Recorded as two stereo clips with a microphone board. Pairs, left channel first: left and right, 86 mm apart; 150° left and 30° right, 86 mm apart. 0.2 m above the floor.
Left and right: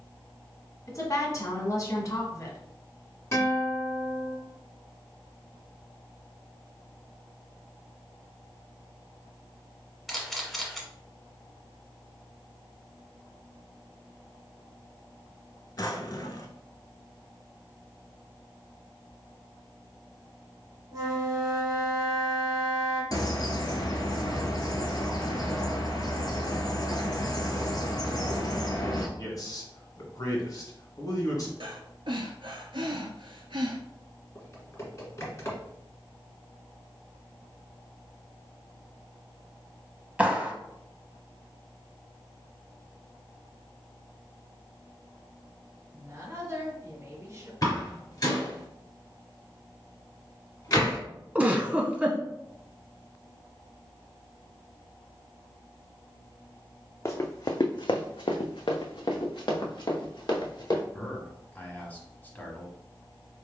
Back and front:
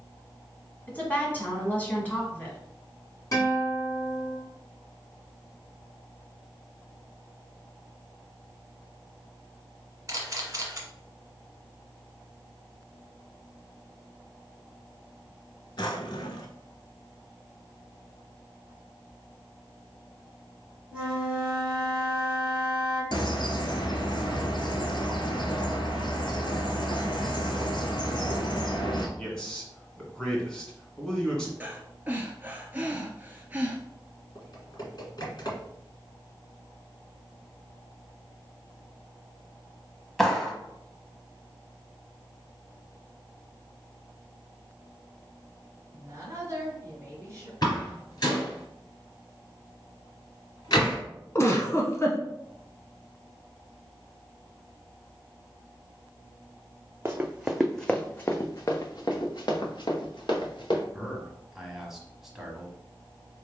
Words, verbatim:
It's a bad town unless you're on top of it. Yes, the greatest. Will you ex- None other, you may be sure. Burr, I asked, startled.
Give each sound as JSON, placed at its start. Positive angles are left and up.
{"t": 0.9, "sound": "a woman speaking", "azimuth_deg": 90, "distance_m": 1.4}
{"t": 3.3, "sound": "a guitar", "azimuth_deg": 130, "distance_m": 1.9}
{"t": 10.1, "sound": "a camera shutter", "azimuth_deg": 0, "distance_m": 1.1}
{"t": 15.8, "sound": "a drawer", "azimuth_deg": 130, "distance_m": 0.6}
{"t": 20.9, "sound": "a flute", "azimuth_deg": -100, "distance_m": 1.7}
{"t": 23.1, "sound": "a bird", "azimuth_deg": 130, "distance_m": 0.9}
{"t": 29.2, "sound": "a man speaking", "azimuth_deg": 80, "distance_m": 2.5}
{"t": 31.6, "sound": "breathing", "azimuth_deg": -95, "distance_m": 0.8}
{"t": 34.4, "sound": "typing on a keyboard", "azimuth_deg": 135, "distance_m": 1.6}
{"t": 40.2, "sound": "a clap", "azimuth_deg": -130, "distance_m": 0.9}
{"t": 45.9, "sound": "a woman speaking", "azimuth_deg": -50, "distance_m": 1.8}
{"t": 47.6, "sound": "a door slam", "azimuth_deg": 120, "distance_m": 2.0}
{"t": 51.4, "sound": "a giggle", "azimuth_deg": -160, "distance_m": 1.0}
{"t": 57.0, "sound": "running footsteps", "azimuth_deg": 35, "distance_m": 0.6}
{"t": 60.9, "sound": "a man speaking", "azimuth_deg": 50, "distance_m": 1.0}